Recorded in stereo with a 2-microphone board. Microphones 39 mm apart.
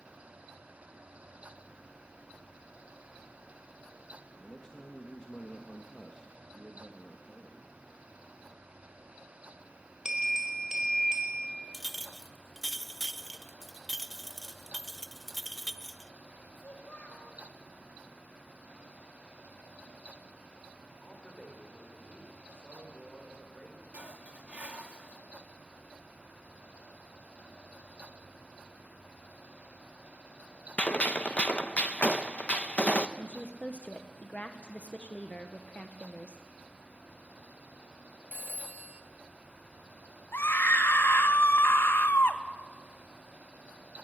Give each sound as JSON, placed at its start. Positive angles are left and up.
{"t": 4.4, "sound": "a man speaking", "side_deg": 25, "distance_m": 1.5}
{"t": 10.1, "sound": "a bell", "side_deg": -15, "distance_m": 4.5}
{"t": 11.7, "sound": "a clink", "side_deg": -5, "distance_m": 0.6}
{"t": 16.6, "sound": "a child speaking", "side_deg": 60, "distance_m": 5.5}
{"t": 21.0, "sound": "a man speaking", "side_deg": 25, "distance_m": 5.5}
{"t": 23.9, "sound": "dishes clattering", "side_deg": -45, "distance_m": 1.7}
{"t": 30.8, "sound": "a gunshot", "side_deg": 40, "distance_m": 0.7}
{"t": 33.2, "sound": "a woman speaking", "side_deg": 40, "distance_m": 0.9}
{"t": 38.3, "sound": "a phone ringing", "side_deg": -50, "distance_m": 0.9}
{"t": 40.3, "sound": "a scream", "side_deg": 75, "distance_m": 1.3}